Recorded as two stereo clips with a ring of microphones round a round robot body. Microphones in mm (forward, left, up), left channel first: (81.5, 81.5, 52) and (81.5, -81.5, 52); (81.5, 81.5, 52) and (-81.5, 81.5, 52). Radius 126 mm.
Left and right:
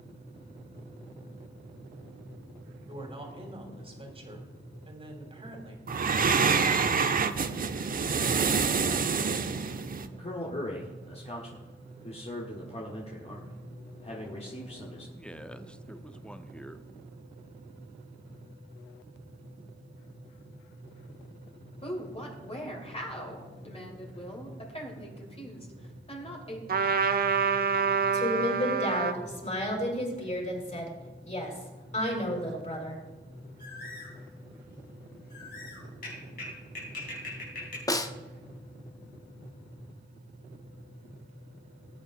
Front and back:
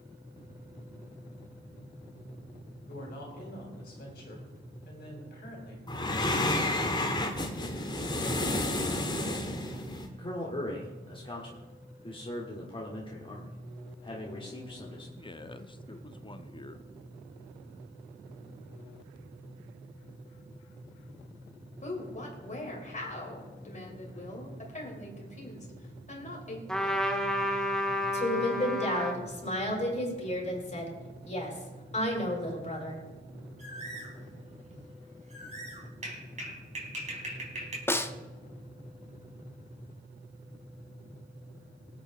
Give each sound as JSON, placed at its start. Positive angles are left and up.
{"t": 2.9, "sound": "a woman speaking", "azimuth_deg": -40, "distance_m": 3.0}
{"t": 5.9, "sound": "breathing", "azimuth_deg": -65, "distance_m": 0.9}
{"t": 10.2, "sound": "a man speaking", "azimuth_deg": 50, "distance_m": 1.9}
{"t": 15.2, "sound": "a man speaking", "azimuth_deg": 10, "distance_m": 0.9}
{"t": 21.8, "sound": "a woman speaking", "azimuth_deg": 40, "distance_m": 2.5}
{"t": 26.7, "sound": "a trumpet", "azimuth_deg": -85, "distance_m": 0.8}
{"t": 28.1, "sound": "a woman speaking", "azimuth_deg": 45, "distance_m": 6.0}
{"t": 33.6, "sound": "a bird", "azimuth_deg": 135, "distance_m": 3.5}
{"t": 36.0, "sound": "a clap", "azimuth_deg": 135, "distance_m": 4.5}
{"t": 37.9, "sound": "a snare drum", "azimuth_deg": 55, "distance_m": 1.0}